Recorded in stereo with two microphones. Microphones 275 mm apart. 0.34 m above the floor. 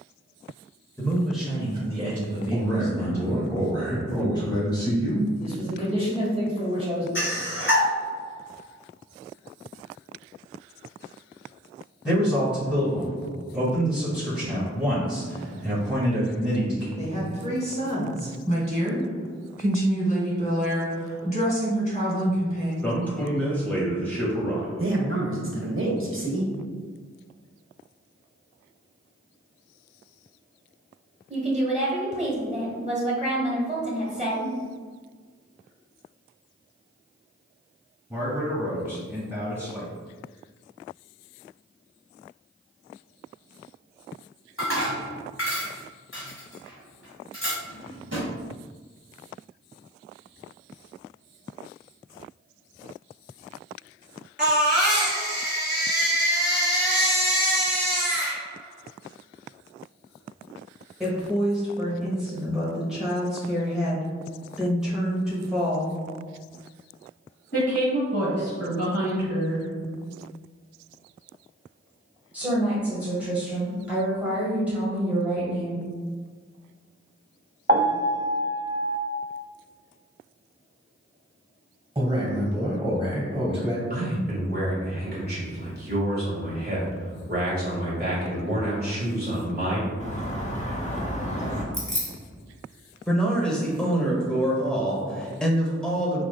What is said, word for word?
The moon was shining from the edge of the veil. All right, my boy. All right. Oh, so glad to see you. This was the condition of things for which I was... They resolved to build one, opened the subscription at once, and appointed a committee to... They had three sons. My dear, continued Lady Belair, addressing her traveling companion. About twenty minutes later, the ship arrived. They have numbers instead of names, you see. You can do whatever you please with it, was what Grandmother Fulton had said. Margaret arose and bowed slightly. It poised for an instant above the child's fair head, then turned to fall. There came a voice from behind her. Sir Knight, said Sir Tristram, I require you tell me your right name. All right, my boy, all right. Oh, it's good. I have been wearing a handkerchief like yours on my head, rags on my back, and worn-out shoes on my... Bernard is the owner of Gore Hall, and of all the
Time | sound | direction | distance
1.0 | a man speaking | 10° left (ahead or behind) | 0.9 m
2.5 | a man speaking | 15° left (ahead or behind) | 1.7 m
5.4 | a man speaking | 20° right (ahead or behind) | 1.4 m
7.2 | breathing | 45° left (ahead or behind) | 1.4 m
12.1 | a man speaking | 5° right (ahead or behind) | 1.5 m
17.0 | a woman speaking | 25° left (ahead or behind) | 1.3 m
18.5 | a woman speaking | 25° left (ahead or behind) | 1.5 m
22.8 | a man speaking | 5° left (ahead or behind) | 1.5 m
24.8 | a man speaking | 50° right (ahead or behind) | 1.2 m
31.3 | a woman speaking | 25° right (ahead or behind) | 1.5 m
38.1 | a man speaking | 10° right (ahead or behind) | 1.3 m
44.6 | dishes clattering | 45° left (ahead or behind) | 1.6 m
47.6 | a drawer | 65° right (ahead or behind) | 1.1 m
54.4 | a baby crying | 40° left (ahead or behind) | 1.7 m
61.0 | a woman speaking | centre (ahead or behind) | 1.1 m
67.5 | a woman speaking | 40° left (ahead or behind) | 1.9 m
72.3 | a woman speaking | 5° right (ahead or behind) | 1.7 m
77.7 | a piano | 35° right (ahead or behind) | 1.7 m
82.0 | a man speaking | 20° right (ahead or behind) | 1.8 m
83.9 | a man speaking | 35° right (ahead or behind) | 1.7 m
90.0 | a bird | 25° left (ahead or behind) | 0.8 m
91.7 | keys jangling | 45° left (ahead or behind) | 0.9 m
93.1 | a man speaking | 5° left (ahead or behind) | 1.0 m